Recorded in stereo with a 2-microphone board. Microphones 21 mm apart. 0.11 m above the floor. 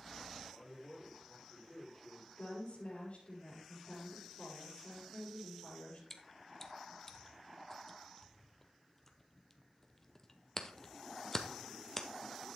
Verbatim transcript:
Gun smashed in that confounded fall, separated and fires.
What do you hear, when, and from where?
0.5 s a man speaking: 25° left (ahead or behind), 5.5 m
2.4 s a woman speaking: 60° left (ahead or behind), 6 m
6.1 s chewing: 25° left (ahead or behind), 1.1 m